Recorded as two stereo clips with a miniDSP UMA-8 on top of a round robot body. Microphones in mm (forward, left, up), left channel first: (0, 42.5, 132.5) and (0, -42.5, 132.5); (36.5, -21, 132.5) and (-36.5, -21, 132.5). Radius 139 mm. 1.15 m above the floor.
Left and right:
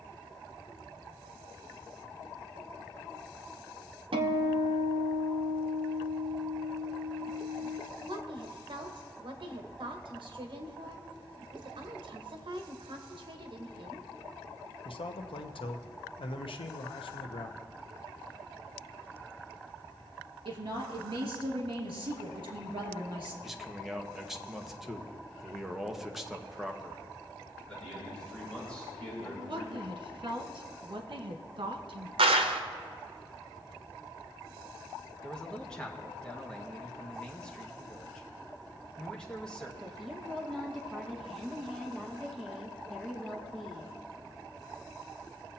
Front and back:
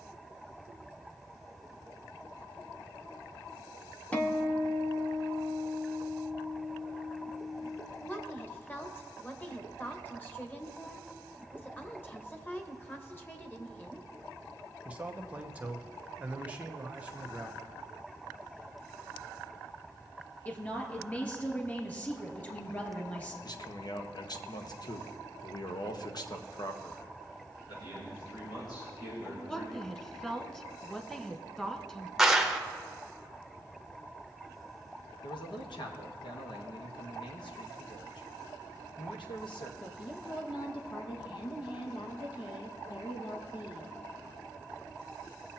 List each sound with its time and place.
4.1 s a guitar: 75° right, 0.8 m
7.9 s a woman speaking: 65° right, 1.4 m
14.8 s a man speaking: 105° left, 0.8 m
20.4 s a woman speaking: 65° right, 2.5 m
23.4 s a man speaking: 5° right, 1.1 m
27.7 s a man speaking: 15° left, 4.5 m
29.3 s a woman speaking: 85° right, 1.5 m
32.2 s a clap: 95° right, 0.7 m
35.2 s a man speaking: 10° left, 1.2 m
39.8 s a woman speaking: straight ahead, 1.6 m